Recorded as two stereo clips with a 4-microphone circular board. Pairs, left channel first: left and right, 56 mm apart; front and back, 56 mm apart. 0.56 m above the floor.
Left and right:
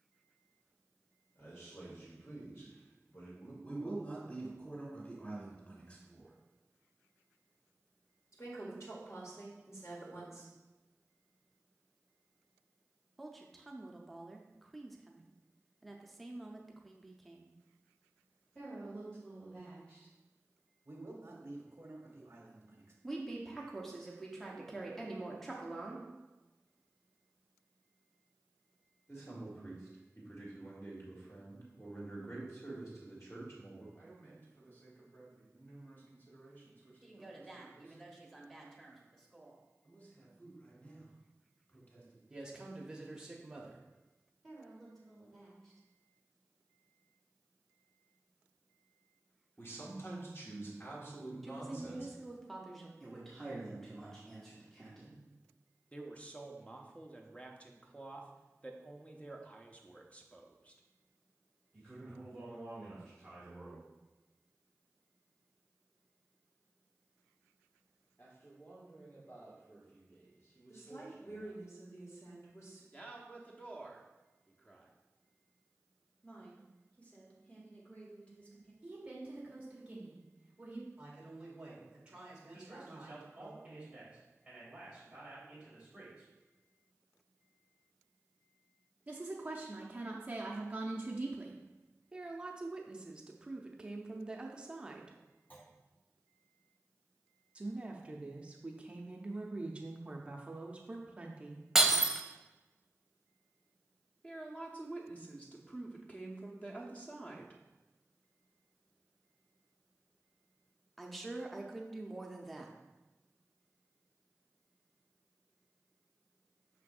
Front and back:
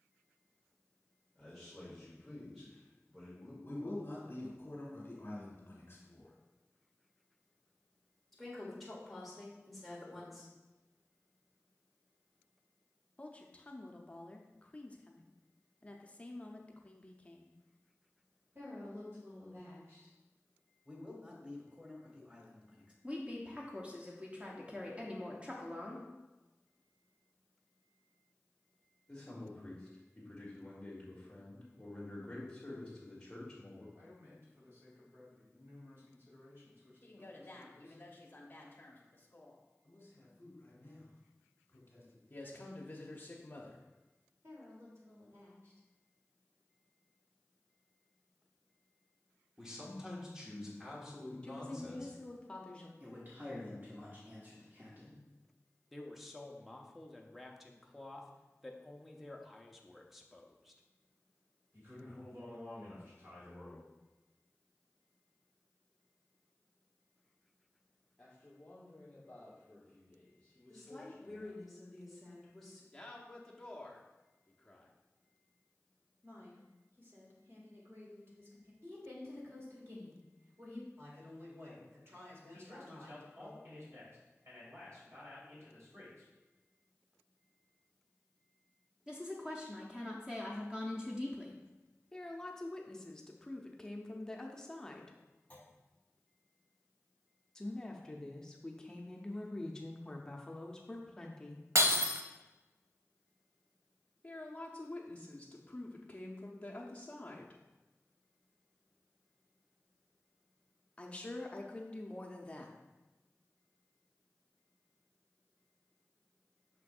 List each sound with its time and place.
1.4 s a man speaking: 95° left, 2.0 m
3.6 s a man speaking: 40° left, 2.5 m
8.3 s a woman speaking: 85° left, 1.9 m
13.2 s a woman speaking: 5° left, 0.6 m
18.6 s a woman speaking: 155° left, 2 m
20.9 s a man speaking: 120° right, 1.4 m
23.0 s a woman speaking: 160° left, 0.8 m
29.1 s a man speaking: 70° left, 2 m
34.0 s a man speaking: 140° left, 2.5 m
37.0 s a woman speaking: 15° left, 1.0 m
39.8 s a man speaking: 40° left, 2 m
42.3 s a man speaking: 15° right, 0.7 m
44.4 s a woman speaking: 175° left, 2.5 m
49.6 s a man speaking: 105° left, 1.4 m
51.4 s a woman speaking: 10° left, 0.9 m
53.0 s a man speaking: 170° left, 1.2 m
55.9 s a man speaking: 100° left, 0.6 m
61.7 s a man speaking: 165° left, 2.5 m
68.2 s a man speaking: 70° left, 1.6 m
70.7 s a woman speaking: 85° left, 2.0 m
72.9 s a man speaking: 65° left, 1.0 m
76.2 s a woman speaking: 150° left, 1.7 m
78.8 s a woman speaking: 155° right, 1.5 m
81.0 s a man speaking: 155° right, 1.9 m
82.5 s a man speaking: 160° right, 3 m
89.1 s a woman speaking: 120° right, 0.7 m
92.1 s a woman speaking: 55° right, 0.6 m
95.5 s a clunk: 50° left, 1.3 m
97.5 s a woman speaking: 60° right, 0.6 m
101.8 s breaking glass: 170° right, 0.6 m
104.2 s a woman speaking: 50° left, 0.8 m
111.0 s a woman speaking: 10° left, 0.6 m